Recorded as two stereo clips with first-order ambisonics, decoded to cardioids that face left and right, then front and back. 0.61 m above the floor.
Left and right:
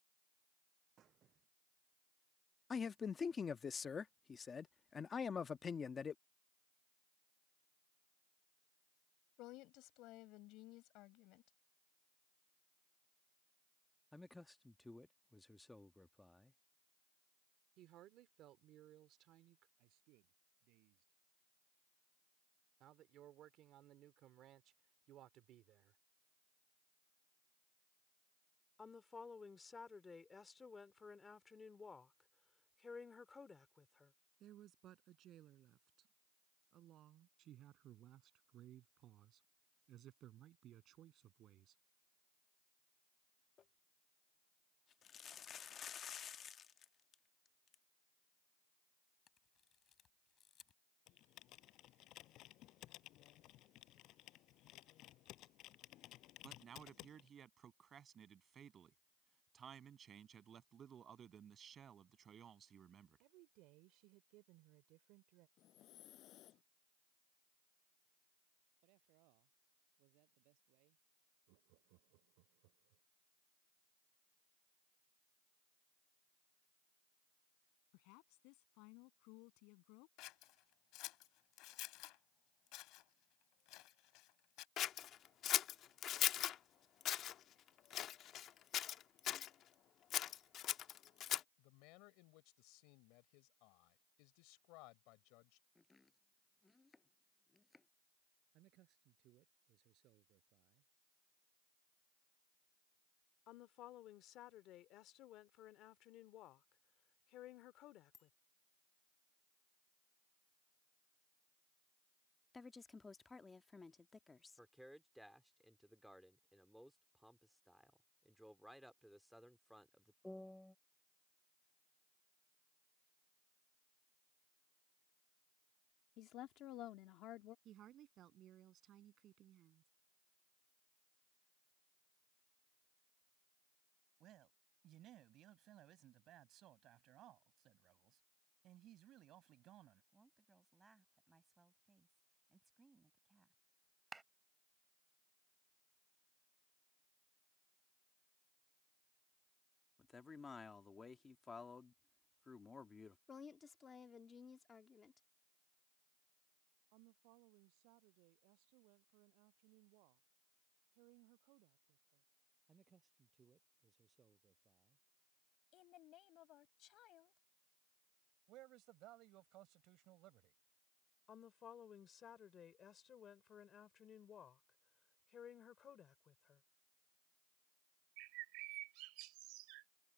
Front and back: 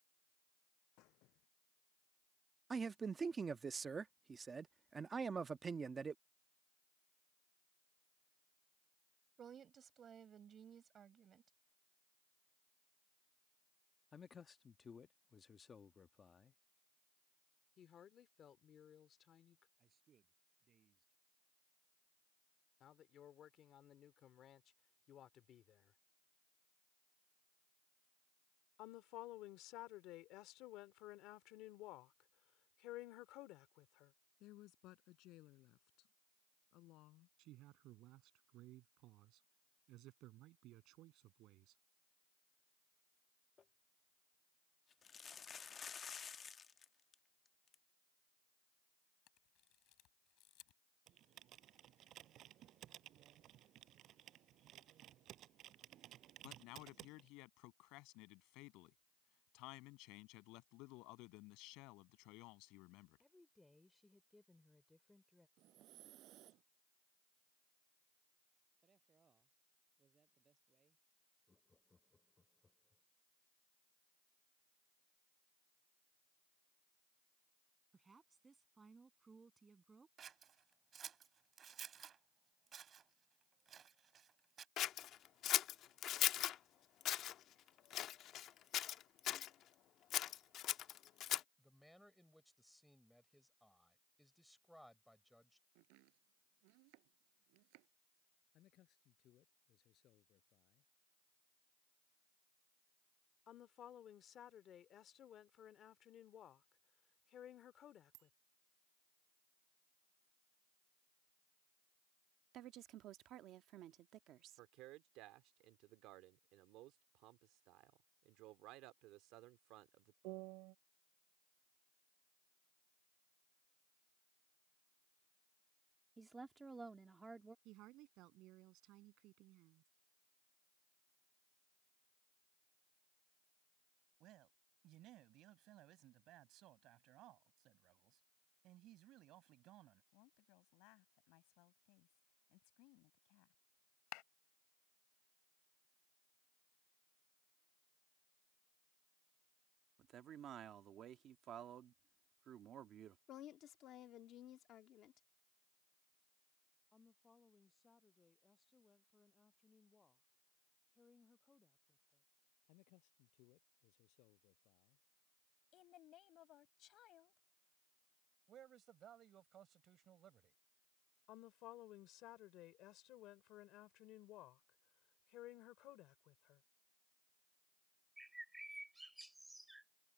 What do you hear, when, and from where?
1.0 s a squeak: 30° right
2.7 s a man speaking: 130° left
9.4 s a woman speaking: 120° left
14.1 s a man speaking: 20° left
17.8 s a woman speaking: 55° right
19.8 s a man speaking: 115° right
22.8 s a man speaking: 50° right
28.8 s a woman speaking: 15° left
34.4 s a woman speaking: 40° right
37.4 s a man speaking: 140° right
43.6 s crumpling: 50° left
49.3 s a camera shutter: 30° left
51.1 s typing on a keyboard: 130° left
56.4 s a man speaking: 25° right
63.2 s a woman speaking: 85° right
65.6 s breathing: 135° left
68.8 s a man speaking: 110° right
71.5 s laughter: 80° right
77.9 s a woman speaking: 105° left
80.2 s scissors: 120° left
84.8 s scissors: 45° left
91.6 s a man speaking: 90° left
95.8 s chopping: 170° left
98.5 s a man speaking: 50° right
103.5 s a woman speaking: 55° left
108.1 s a bicycle bell: 155° left
112.5 s a woman speaking: 165° left
114.6 s a man speaking: straight behind
120.2 s a piano: 175° left
126.2 s a woman speaking: 105° left
127.7 s a woman speaking: 145° right
134.2 s a man speaking: 140° right
140.1 s a woman speaking: 10° right
144.1 s a clap: 10° right
150.0 s a man speaking: 155° left
153.3 s a woman speaking: 30° left
156.9 s a woman speaking: 75° right
162.7 s a man speaking: 20° right
165.7 s a woman speaking: 45° left
168.5 s a man speaking: 125° right
171.3 s a woman speaking: 30° left
178.2 s a bird: 95° right